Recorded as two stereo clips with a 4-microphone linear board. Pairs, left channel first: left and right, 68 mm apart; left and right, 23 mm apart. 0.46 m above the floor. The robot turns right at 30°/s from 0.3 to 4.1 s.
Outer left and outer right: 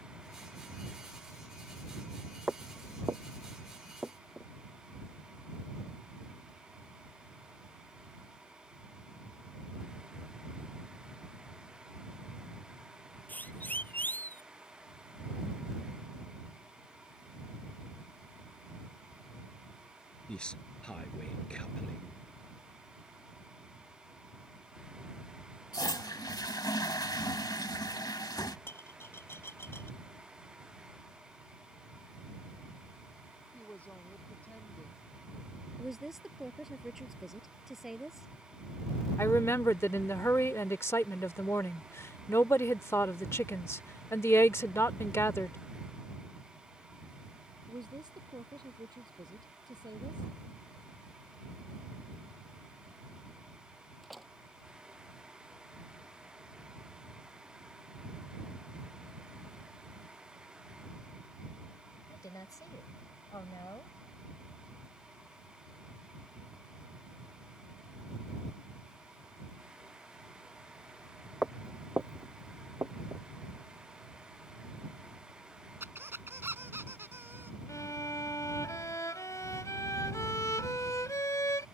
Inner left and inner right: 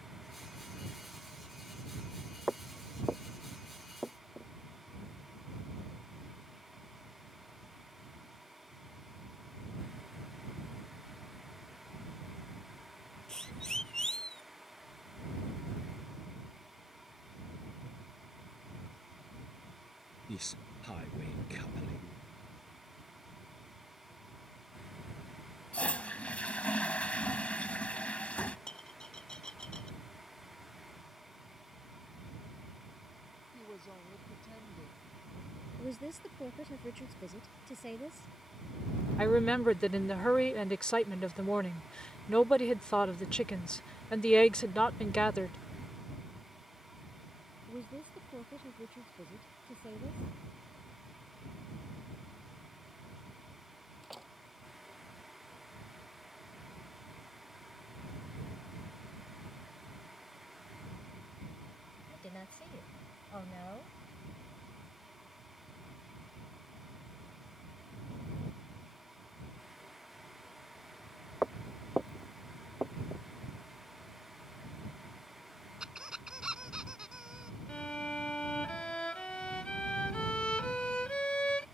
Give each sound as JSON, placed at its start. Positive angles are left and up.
{"t": 2.5, "sound": "footsteps", "side_deg": -10}
{"t": 13.3, "sound": "a siren", "side_deg": 25}
{"t": 20.3, "sound": "a man speaking", "side_deg": 15}
{"t": 25.7, "sound": "a toilet flushing", "side_deg": 75}
{"t": 28.7, "sound": "a rattle", "side_deg": 35}
{"t": 33.5, "sound": "a woman speaking", "side_deg": 20}
{"t": 35.8, "sound": "a woman speaking", "side_deg": -5}
{"t": 39.2, "sound": "a woman speaking", "side_deg": 40}
{"t": 47.7, "sound": "a woman speaking", "side_deg": -85}
{"t": 54.0, "sound": "a door slam", "side_deg": 0}
{"t": 62.1, "sound": "a woman speaking", "side_deg": 65}
{"t": 71.4, "sound": "footsteps", "side_deg": -5}
{"t": 75.8, "sound": "a squeak", "side_deg": -35}
{"t": 77.7, "sound": "a violin", "side_deg": 50}